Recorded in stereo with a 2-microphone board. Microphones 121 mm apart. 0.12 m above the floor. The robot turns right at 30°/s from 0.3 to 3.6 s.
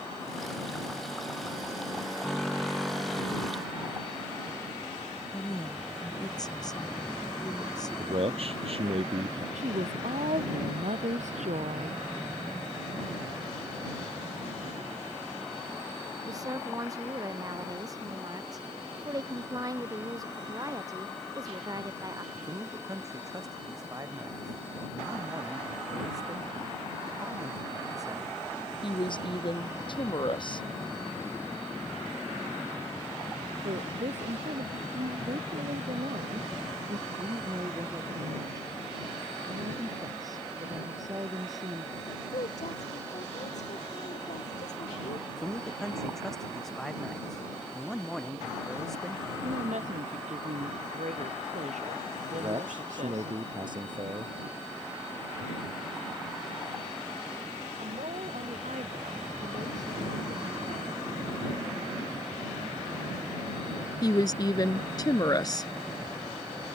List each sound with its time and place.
5.3 s a woman speaking: 35° left (ahead or behind)
8.0 s a man speaking: 55° right (ahead or behind)
9.6 s a woman speaking: 80° right
16.3 s a woman speaking: 30° right (ahead or behind)
22.3 s a man speaking: 30° right (ahead or behind)
28.8 s a woman speaking: 45° left (ahead or behind)
33.6 s a woman speaking: 85° right
37.1 s a woman speaking: 30° right (ahead or behind)
42.1 s a woman speaking: 75° left (ahead or behind)
45.3 s a man speaking: centre (ahead or behind)
49.4 s a woman speaking: 80° right
52.3 s a man speaking: 40° right (ahead or behind)
57.8 s a woman speaking: 85° right
64.0 s a woman speaking: 35° left (ahead or behind)